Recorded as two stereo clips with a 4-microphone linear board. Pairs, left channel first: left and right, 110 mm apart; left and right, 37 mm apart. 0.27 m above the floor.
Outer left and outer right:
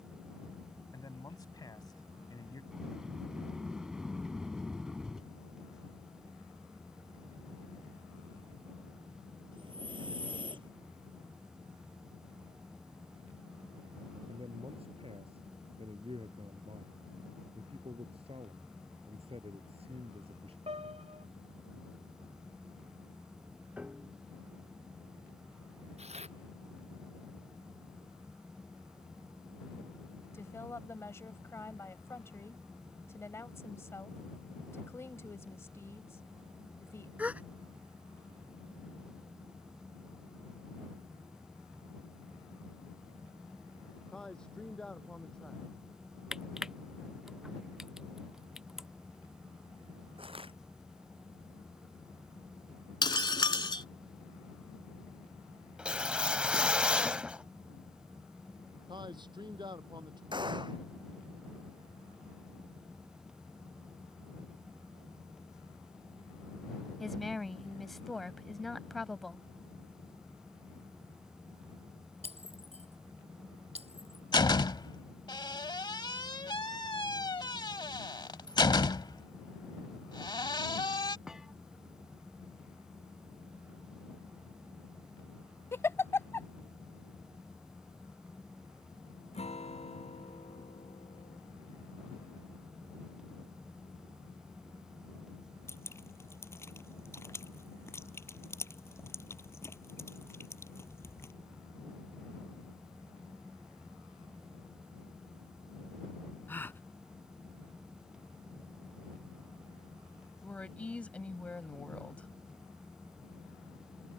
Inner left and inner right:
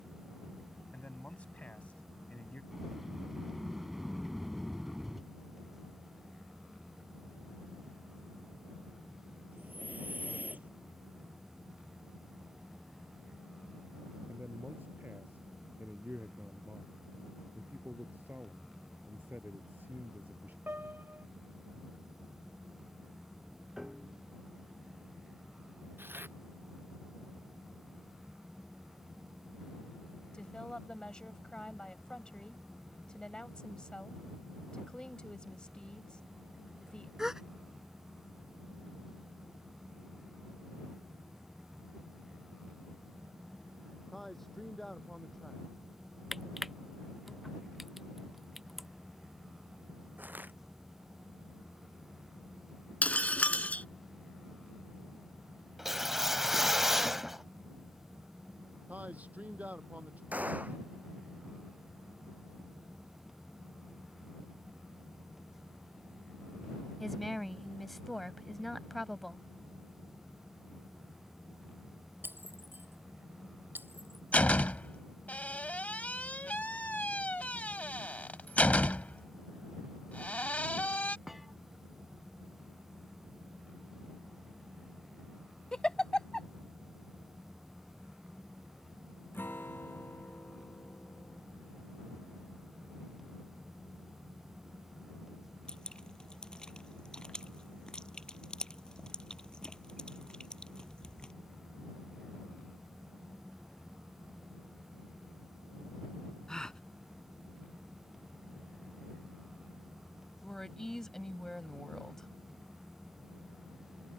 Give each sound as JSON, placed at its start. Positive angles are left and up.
{"t": 0.9, "sound": "a man speaking", "side_deg": 35}
{"t": 2.7, "sound": "a sliding door", "side_deg": -5}
{"t": 9.5, "sound": "breathing", "side_deg": -50}
{"t": 14.3, "sound": "a man speaking", "side_deg": -60}
{"t": 20.7, "sound": "a piano", "side_deg": -65}
{"t": 23.8, "sound": "a piano", "side_deg": -10}
{"t": 26.0, "sound": "tearing paper", "side_deg": -75}
{"t": 30.3, "sound": "a woman speaking", "side_deg": 25}
{"t": 37.2, "sound": "a gasp", "side_deg": -15}
{"t": 44.1, "sound": "a man speaking", "side_deg": 5}
{"t": 46.3, "sound": "crushing", "side_deg": -5}
{"t": 50.2, "sound": "crushing", "side_deg": -55}
{"t": 53.0, "sound": "breaking glass", "side_deg": 45}
{"t": 55.8, "sound": "a whoosh", "side_deg": -10}
{"t": 58.9, "sound": "a man speaking", "side_deg": -45}
{"t": 60.3, "sound": "a gunshot", "side_deg": -45}
{"t": 67.0, "sound": "a woman speaking", "side_deg": 0}
{"t": 72.2, "sound": "breaking glass", "side_deg": -70}
{"t": 74.3, "sound": "a door slam", "side_deg": 40}
{"t": 81.3, "sound": "a thud", "side_deg": -5}
{"t": 85.7, "sound": "a giggle", "side_deg": 25}
{"t": 89.3, "sound": "a guitar", "side_deg": 70}
{"t": 95.7, "sound": "dripping", "side_deg": 25}
{"t": 106.5, "sound": "a gasp", "side_deg": 20}
{"t": 110.4, "sound": "a woman speaking", "side_deg": 10}